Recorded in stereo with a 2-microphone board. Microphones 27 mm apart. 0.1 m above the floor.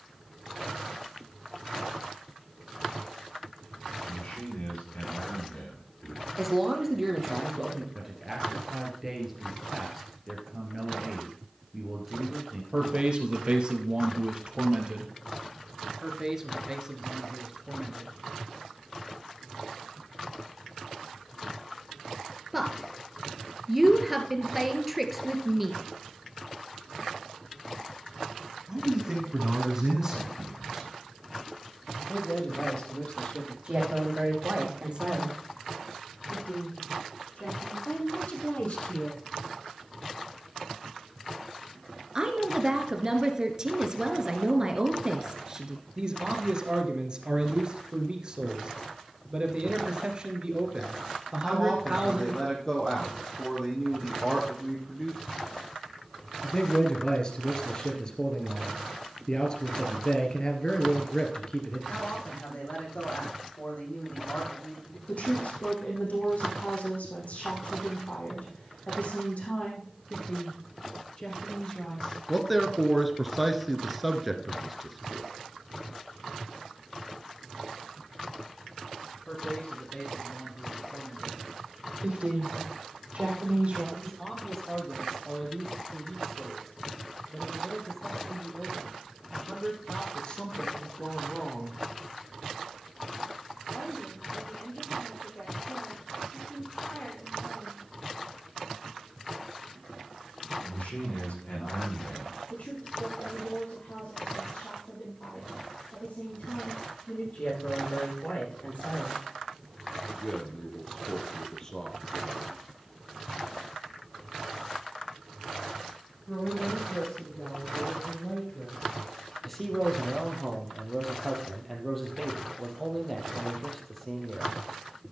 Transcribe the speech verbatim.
machine is an Iron Man. As long as the Germatronic welcome. But if after five days be passed, there come no aid, we will deliberately. Her face was the face of one who is tormented. Her face was the face of one who is tormented. But you have been playing tricks with me. Why do you think Bernard is innocent? What good advice to which the ship is yet going very quiet and silent. I am much obliged to you. I know the back of number thirteen as well as I know my own face. She did. These obvious arguments are at least for weak souls. But if the inner perception be open, a hundred thousand they let it go out before they knew the art of reproducing. The big red device to which the ship is holding on the outskirts of the bay can have very little grip to keep it in. How often have they let it go out before they knew the art of reproducing? The troops broke in the doors of houses whence shots had been fired. At the same time, the Japanese rise. What therefore is precisely the subject of this discourse? Her face is the face of one who is tormented. fifteen. Japanese rise. These obvious arguments are at least for weak souls. But if the inner perception be open, a hundred thoughts of something is going wrong. One day, as we entered the house of Gaston, he seemed tired and silent. The machine is an Iron Man. The troops broke down the doors of houses where shots had been fired. At the same time, Minucci had grown very quiet and silent. Again, Mabel spoke with a soft voice. Throwing down the threads of the gown over her nightdress. To see Rose in her own home, and Rose's husband, and Rose's baby, was only next in interest the same girl.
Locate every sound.
4.0 s a man speaking: 85° left, 8 m
6.4 s a man speaking: 5° right (ahead or behind), 2.5 m
8.0 s a man speaking: 5° right (ahead or behind), 2 m
12.7 s a man speaking: 35° right (ahead or behind), 2.5 m
16.0 s a man speaking: 20° right (ahead or behind), 1.6 m
22.5 s a woman speaking: 5° right (ahead or behind), 1.4 m
28.7 s a man speaking: 20° right (ahead or behind), 4.5 m
32.0 s a man speaking: 50° left (ahead or behind), 3 m
33.6 s a woman speaking: 35° right (ahead or behind), 4.5 m
36.3 s a woman speaking: 75° left (ahead or behind), 5 m
37.9 s a woman speaking: 60° left (ahead or behind), 3 m
42.1 s a woman speaking: 25° right (ahead or behind), 1.4 m
46.0 s a man speaking: 35° right (ahead or behind), 2.0 m
51.4 s a man speaking: 20° left (ahead or behind), 3 m
56.4 s a man speaking: 30° left (ahead or behind), 1.8 m
61.9 s a man speaking: 70° left (ahead or behind), 5.5 m
65.1 s a woman speaking: 70° left (ahead or behind), 5 m
70.1 s a woman speaking: 35° left (ahead or behind), 2 m
72.3 s a man speaking: centre (ahead or behind), 1.2 m
79.3 s a man speaking: 50° left (ahead or behind), 3 m
82.0 s a woman speaking: 55° right (ahead or behind), 4.5 m
84.0 s a man speaking: 15° left (ahead or behind), 2.5 m
90.1 s a woman speaking: 40° left (ahead or behind), 2.5 m
93.7 s a woman speaking: 75° left (ahead or behind), 8 m
100.6 s a man speaking: 70° left (ahead or behind), 5.5 m
102.5 s a woman speaking: 75° left (ahead or behind), 7.5 m
107.3 s a woman speaking: 80° left, 7 m
110.1 s a man speaking: 25° left (ahead or behind), 3 m
116.3 s a woman speaking: 45° left (ahead or behind), 2.5 m
119.5 s a man speaking: 10° left (ahead or behind), 2.5 m